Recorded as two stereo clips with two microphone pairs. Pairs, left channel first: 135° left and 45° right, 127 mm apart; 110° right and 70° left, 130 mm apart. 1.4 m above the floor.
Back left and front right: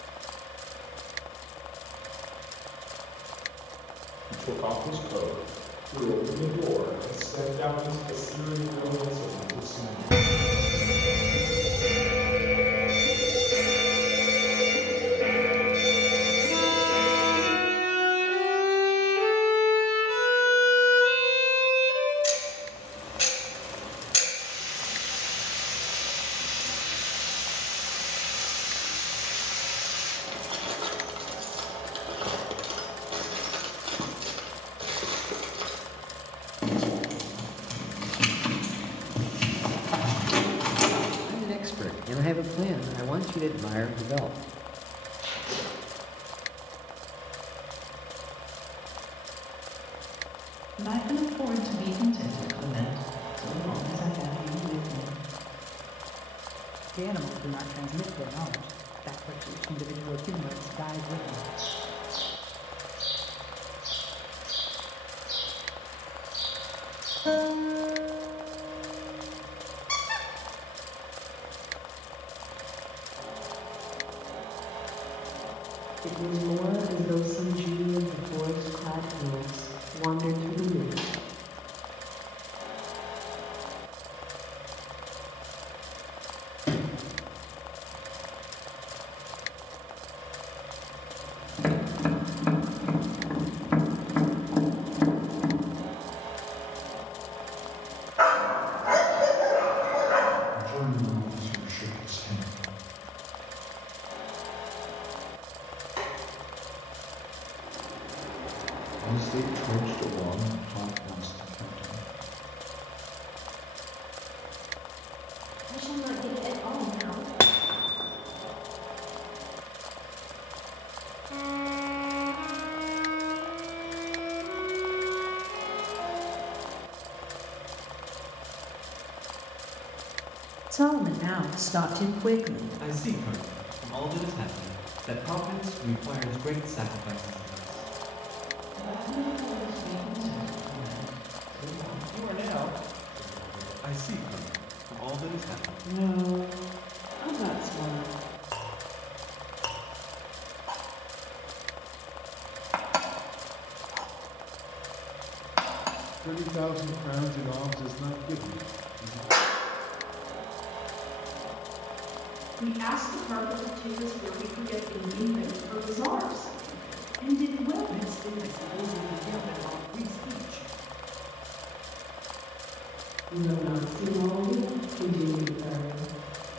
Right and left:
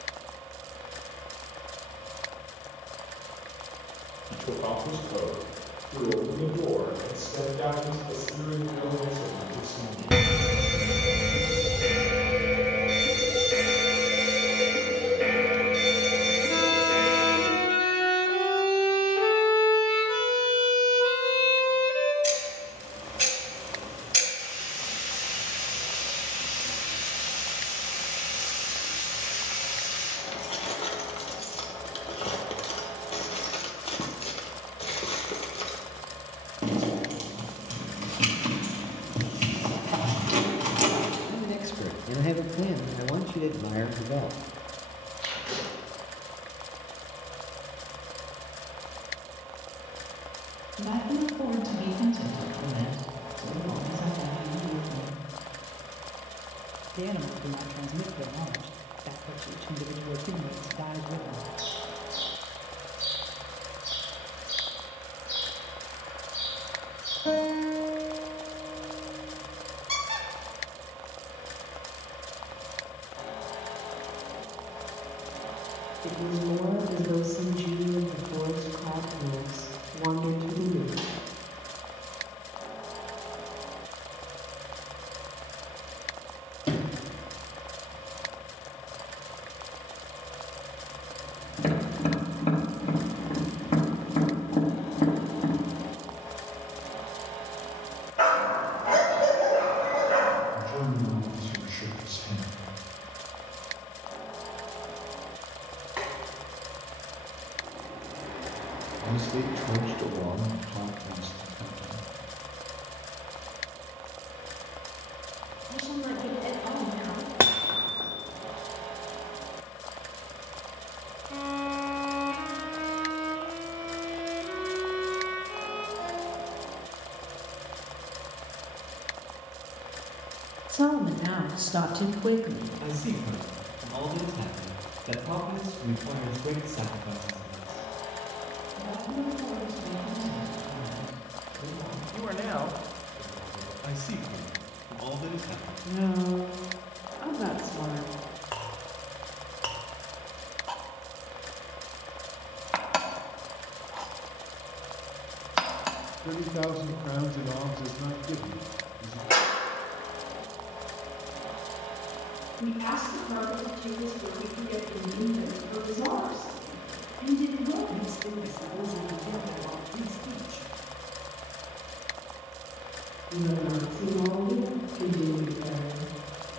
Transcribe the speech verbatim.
He took off his coat, threw open the door, and stepped out into the serried wilderness of winter singing. And I have a plan I want you to admire and develop. And I can afford to be contented, Clement, so long as I have you with me. The animals do not transmit their knowledge. That which each individual accumulates dies with them. It was more as though some genie of the forest-clad hills wandered through the wood. The German officer shook his head. As they trudged along and fought past the captain. I shall not get it at all now. Solomon now stopped him quickly. I see, Colonel, from all that is happening, that Providence requires great sacrifices of us. But I can afford to be contented, Clement, so long. You are now invulnerable. I see, Colonel, from all that is happening. No, I'm not smart. Thirty thousand crowns in alms is not given, is it? We asked the carpet to take us where we could get a reinvent a bizarre something, and did it well. Next thing I suppose you can yell that about free speech. You have not seen all yet, continued Faraday.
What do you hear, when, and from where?
4.3 s a man speaking: 110° right, 1.1 m; by 10.2 s 70° right, 6 m
10.1 s a fire alarm: 15° right, 1.1 m
16.5 s a violin: 55° right, 1.1 m
22.2 s ticking: 95° left, 1.5 m
24.4 s frying: 105° right, 1.2 m
30.3 s keys jangling: 80° right, 0.7 m
36.6 s a zipper: 50° left, 1.3 m
41.3 s a man speaking: 125° right, 0.5 m
45.2 s tape being pulled: 30° right, 2.5 m
50.8 s a woman speaking: 55° left, 1.2 m
57.0 s a man speaking: 65° left, 0.6 m
61.6 s a bird: 40° right, 3.5 m
67.2 s a guitar: 90° right, 2 m
69.9 s a squeak: 65° left, 1.0 m
76.0 s a woman speaking: 35° left, 1.6 m
81.0 s a snare drum: 35° left, 1.2 m
86.7 s a sliding door: 160° right, 1.0 m
91.6 s tapping: 145° right, 1.0 m
98.2 s a dog barking: 110° right, 4 m
100.5 s a man speaking: 55° right, 2.5 m
106.0 s boiling: 10° right, 2.5 m
109.0 s a man speaking: 110° left, 0.8 m
115.7 s a woman speaking: 90° right, 1.7 m
117.4 s hammering: 105° left, 1.0 m
121.3 s a violin: 5° right, 0.9 m
126.0 s a guitar: 115° right, 4 m
130.7 s a woman speaking: 25° left, 0.8 m
132.8 s a man speaking: 50° left, 1.1 m
138.8 s a woman speaking: 40° right, 3 m
142.1 s a man speaking: 30° right, 0.8 m
143.8 s a man speaking: 115° right, 0.8 m
145.8 s a woman speaking: 175° left, 0.9 m
148.5 s a clink: straight behind, 0.5 m
150.7 s cutlery clinking: 10° right, 0.5 m
156.2 s a man speaking: 170° right, 0.8 m
159.3 s a clap: 105° right, 3 m
162.6 s a woman speaking: 135° right, 3.5 m
167.9 s a man speaking: 35° left, 1.2 m
173.3 s a woman speaking: 60° right, 2.5 m